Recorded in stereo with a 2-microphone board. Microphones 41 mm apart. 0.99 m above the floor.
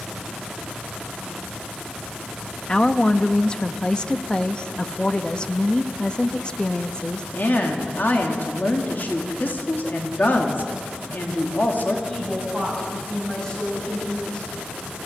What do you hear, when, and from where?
2.7 s a woman speaking: 20° left (ahead or behind), 1.0 m
7.3 s a woman speaking: 50° left (ahead or behind), 2 m
12.1 s a woman speaking: 20° left (ahead or behind), 6 m